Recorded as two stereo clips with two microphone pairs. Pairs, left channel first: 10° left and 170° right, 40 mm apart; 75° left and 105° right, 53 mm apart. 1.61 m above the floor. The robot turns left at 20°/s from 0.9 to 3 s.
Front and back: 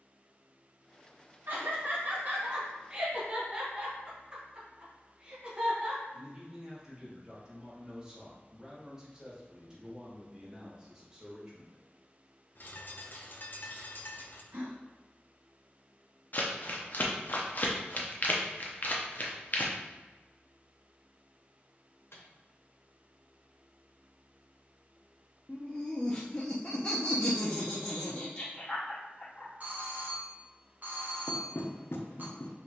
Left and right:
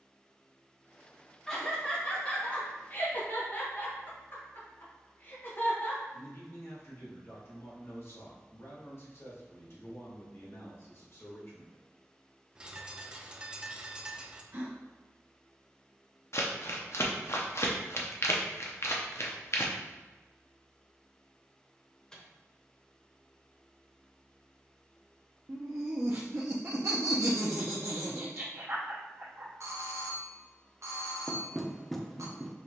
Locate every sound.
1.5 s laughter: 155° left, 1.5 m; by 6.0 s 125° left, 1.5 m
6.1 s a man speaking: 115° left, 1.6 m
12.6 s a bird: 35° right, 0.5 m
14.5 s a gasp: 140° right, 1.4 m
16.3 s crumpling: 50° left, 0.6 m
22.1 s a microwave: straight ahead, 0.7 m
25.5 s laughter: 65° right, 0.6 m
29.6 s a doorbell: 130° right, 0.7 m
31.3 s knocking: 15° right, 0.5 m